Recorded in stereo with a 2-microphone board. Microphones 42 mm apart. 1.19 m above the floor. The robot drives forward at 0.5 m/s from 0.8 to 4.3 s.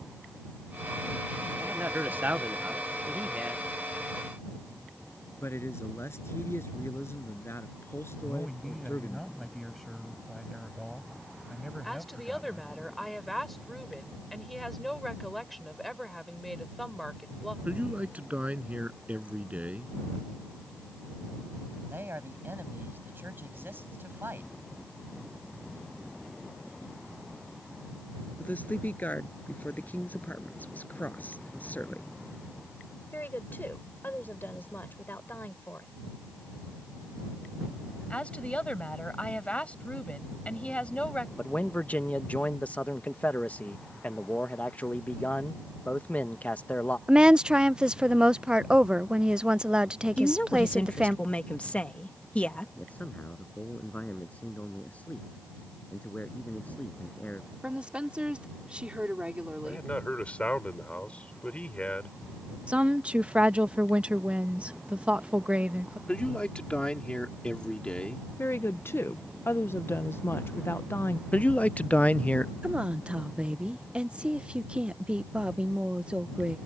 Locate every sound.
1.6 s a man speaking: 50° right (ahead or behind); by 3.6 s 30° right (ahead or behind)
5.4 s a man speaking: 75° left (ahead or behind)
8.2 s a man speaking: 5° left (ahead or behind)
11.8 s a woman speaking: centre (ahead or behind)
17.6 s a man speaking: 30° right (ahead or behind)
21.9 s a man speaking: 55° right (ahead or behind)
28.4 s a woman speaking: 40° left (ahead or behind)
33.1 s a woman speaking: 55° left (ahead or behind)
38.1 s a woman speaking: 30° left (ahead or behind)
41.4 s a man speaking: 35° left (ahead or behind)
47.1 s a woman speaking: 25° right (ahead or behind)
50.2 s a woman speaking: 30° left (ahead or behind)
52.8 s a man speaking: 35° left (ahead or behind)
57.6 s a woman speaking: 25° right (ahead or behind)
59.6 s a man speaking: 30° left (ahead or behind)
62.7 s a woman speaking: 30° right (ahead or behind)
66.1 s a man speaking: 25° left (ahead or behind)
68.4 s a woman speaking: 70° left (ahead or behind)
71.3 s a man speaking: 35° left (ahead or behind)
72.6 s a woman speaking: 30° right (ahead or behind)